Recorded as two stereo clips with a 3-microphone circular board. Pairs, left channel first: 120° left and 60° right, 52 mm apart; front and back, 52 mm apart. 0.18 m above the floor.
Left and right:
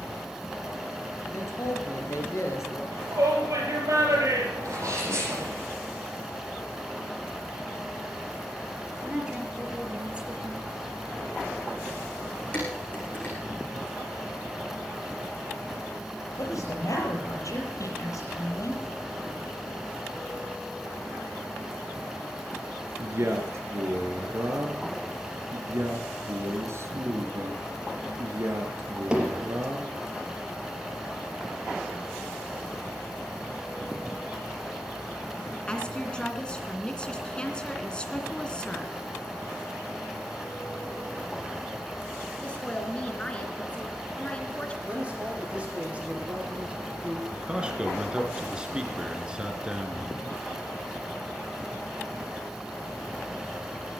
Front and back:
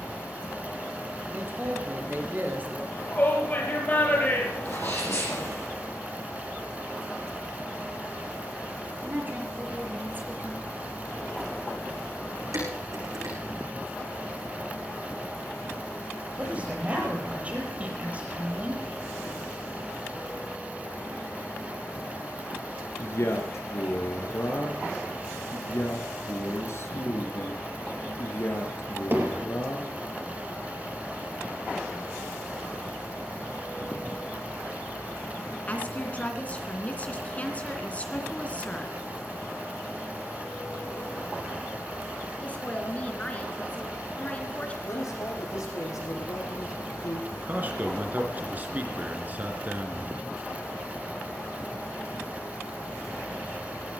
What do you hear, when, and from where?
1.3 s a man speaking: 130° left, 3.5 m
2.9 s a shout: 55° right, 5 m
4.6 s a sneeze: 25° right, 5 m
9.0 s a woman speaking: 130° right, 4 m
12.5 s dishes clattering: straight behind, 8.5 m
16.4 s a woman speaking: 115° left, 5.5 m
23.0 s a man speaking: 30° right, 3 m
29.1 s hammering: 135° right, 3.5 m
35.7 s a woman speaking: 50° left, 2.5 m
42.4 s a woman speaking: 55° left, 2.5 m
44.9 s a man speaking: 5° left, 6.5 m
47.3 s a man speaking: 130° right, 3 m